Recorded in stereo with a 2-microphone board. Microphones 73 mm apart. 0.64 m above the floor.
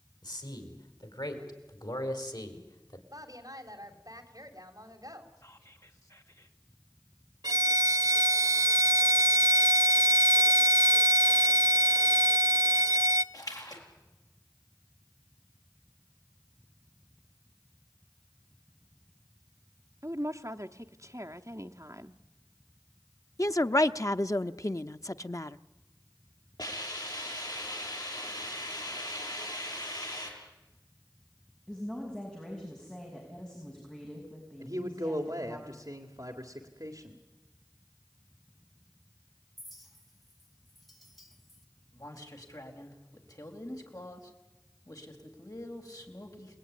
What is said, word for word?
The sea, the great, the glorious sea. That Bobby and I let our back hair down long ago. I would much rather take a chair at any time. He has a right to have his own opinion on such a matter. It is no exaggeration to say that Edison was greeted with the... And he would go away after seeing five or six patients. Monstrous dragon with Tilda in his claws was just a little smoky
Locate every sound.
0.2 s a man speaking: 75° left (ahead or behind), 5 m; by 3.0 s 65° left (ahead or behind), 3 m
3.1 s a woman speaking: 55° right (ahead or behind), 3.5 m
5.4 s whispering: 45° left (ahead or behind), 2.5 m
7.4 s a violin: 55° right (ahead or behind), 1.1 m
13.3 s a splash: 55° left (ahead or behind), 4 m
20.0 s a woman speaking: 45° right (ahead or behind), 1.1 m
23.4 s a woman speaking: 45° left (ahead or behind), 0.7 m
26.6 s a hiss: 65° left (ahead or behind), 6.5 m
31.7 s a woman speaking: 10° left (ahead or behind), 5.5 m
34.6 s a man speaking: 55° right (ahead or behind), 1.9 m
39.6 s a clink: centre (ahead or behind), 3.5 m
41.9 s a man speaking: 50° left (ahead or behind), 4 m